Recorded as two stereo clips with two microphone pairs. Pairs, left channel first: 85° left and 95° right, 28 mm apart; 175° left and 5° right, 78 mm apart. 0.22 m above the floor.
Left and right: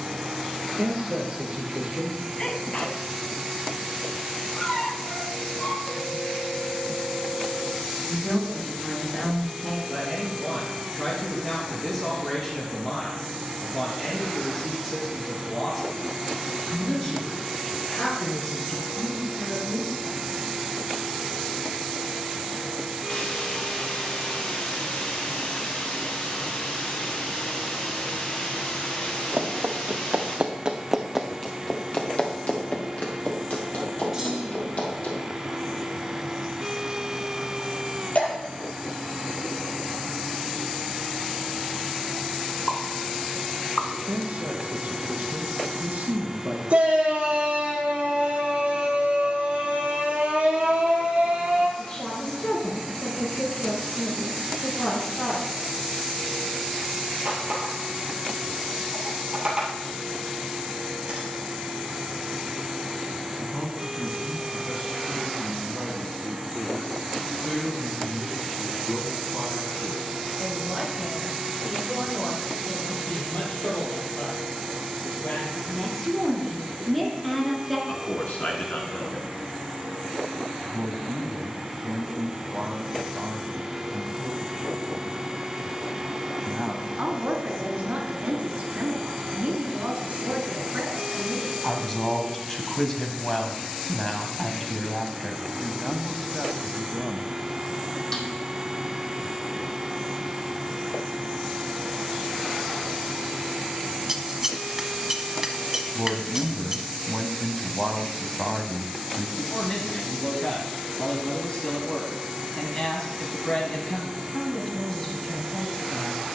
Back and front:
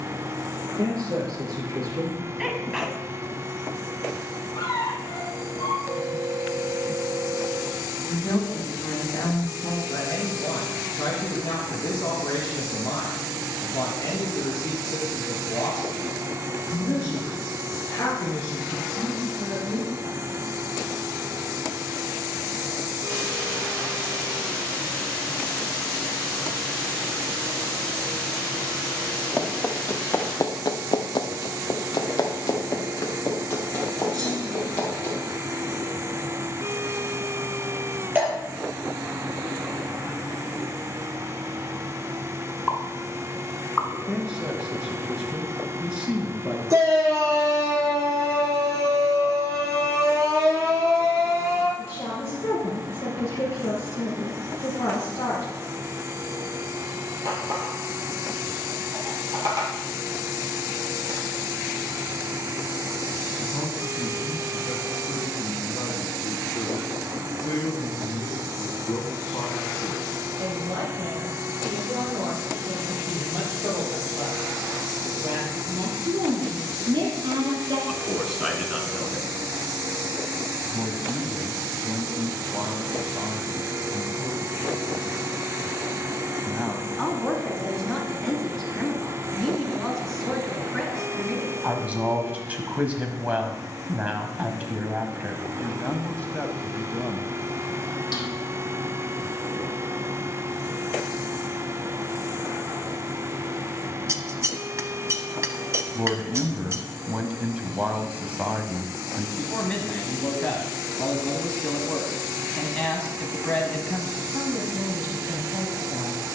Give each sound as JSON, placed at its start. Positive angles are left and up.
{"t": 0.8, "sound": "a man speaking", "azimuth_deg": -30, "distance_m": 3.5}
{"t": 2.4, "sound": "a sneeze", "azimuth_deg": 70, "distance_m": 1.3}
{"t": 4.5, "sound": "a squeak", "azimuth_deg": 140, "distance_m": 2.5}
{"t": 5.9, "sound": "a phone ringing", "azimuth_deg": -20, "distance_m": 0.8}
{"t": 8.0, "sound": "a woman speaking", "azimuth_deg": 145, "distance_m": 3.5}
{"t": 9.9, "sound": "a man speaking", "azimuth_deg": 150, "distance_m": 2.5}
{"t": 16.7, "sound": "a man speaking", "azimuth_deg": 125, "distance_m": 3.0}
{"t": 18.9, "sound": "a woman speaking", "azimuth_deg": 75, "distance_m": 6.5}
{"t": 23.1, "sound": "a hiss", "azimuth_deg": 105, "distance_m": 5.0}
{"t": 29.4, "sound": "running footsteps", "azimuth_deg": -105, "distance_m": 2.0}
{"t": 34.1, "sound": "a clunk", "azimuth_deg": -20, "distance_m": 5.0}
{"t": 38.1, "sound": "dripping", "azimuth_deg": 60, "distance_m": 5.5}
{"t": 42.7, "sound": "a pop", "azimuth_deg": 95, "distance_m": 1.4}
{"t": 44.1, "sound": "a man speaking", "azimuth_deg": -80, "distance_m": 2.5}
{"t": 46.7, "sound": "a shout", "azimuth_deg": -55, "distance_m": 4.5}
{"t": 51.8, "sound": "a woman speaking", "azimuth_deg": 125, "distance_m": 4.5}
{"t": 57.2, "sound": "a running tap", "azimuth_deg": -40, "distance_m": 3.5}
{"t": 63.4, "sound": "a man speaking", "azimuth_deg": 175, "distance_m": 1.7}
{"t": 70.4, "sound": "a woman speaking", "azimuth_deg": 0, "distance_m": 5.0}
{"t": 73.1, "sound": "a man speaking", "azimuth_deg": 60, "distance_m": 5.5}
{"t": 75.5, "sound": "a woman speaking", "azimuth_deg": -5, "distance_m": 2.5}
{"t": 77.9, "sound": "a man speaking", "azimuth_deg": 85, "distance_m": 2.5}
{"t": 80.7, "sound": "a man speaking", "azimuth_deg": -60, "distance_m": 1.5}
{"t": 87.0, "sound": "a woman speaking", "azimuth_deg": -95, "distance_m": 2.5}
{"t": 91.6, "sound": "a woman speaking", "azimuth_deg": 25, "distance_m": 1.4}
{"t": 95.6, "sound": "a man speaking", "azimuth_deg": 140, "distance_m": 0.9}
{"t": 98.1, "sound": "a snare drum", "azimuth_deg": 150, "distance_m": 3.5}
{"t": 104.1, "sound": "scissors", "azimuth_deg": -30, "distance_m": 0.8}
{"t": 105.9, "sound": "a man speaking", "azimuth_deg": -20, "distance_m": 1.0}
{"t": 109.4, "sound": "a man speaking", "azimuth_deg": 110, "distance_m": 1.2}
{"t": 114.2, "sound": "a woman speaking", "azimuth_deg": 20, "distance_m": 2.0}